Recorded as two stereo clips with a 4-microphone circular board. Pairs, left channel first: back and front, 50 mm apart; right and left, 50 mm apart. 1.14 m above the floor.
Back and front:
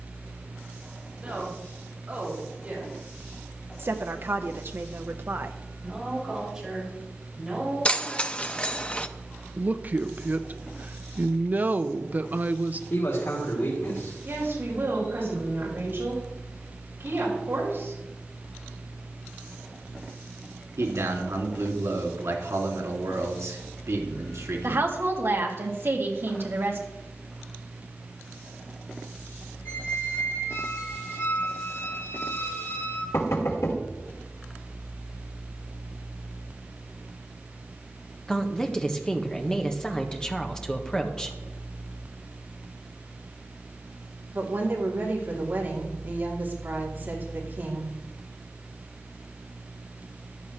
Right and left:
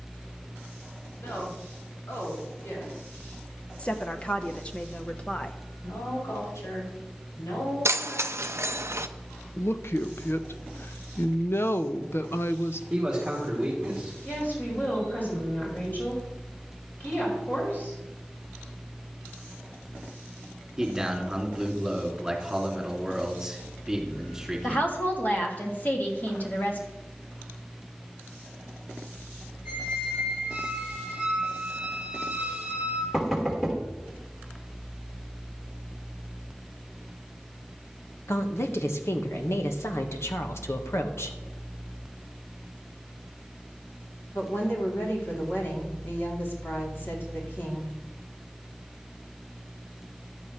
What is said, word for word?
No. Oh, yeah. Stepan Arkadyevitch made no reply. No culture. No. Look here, Pitt. You know that I was... He must conquer weakness. Yes, we will presently, Aunt Rachel. Yeah, of course. Heat down on the blue globe like hollow metal worlds, beaten and shrieking. The household laughed, and Sadie came to the rescue. Gaunt lifted his finger and made a sign to Charles to approach. But when they were ready for the wedding, the youngest bride said to the king,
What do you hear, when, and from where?
1.2 s a woman speaking: 60° right, 4 m
3.8 s a woman speaking: 25° right, 1.0 m
5.8 s a woman speaking: 80° right, 6 m
7.8 s keys jangling: 115° left, 0.6 m
9.6 s a woman speaking: 55° right, 0.7 m
12.9 s a man speaking: 165° left, 3 m
14.2 s a woman speaking: 40° right, 5.5 m
20.8 s a man speaking: 10° left, 2.5 m
24.6 s a woman speaking: 35° right, 2 m
29.6 s a squeak: 155° left, 2.5 m
33.1 s knocking: straight behind, 2 m
38.3 s a woman speaking: 105° right, 1.3 m
44.3 s a woman speaking: 50° right, 3 m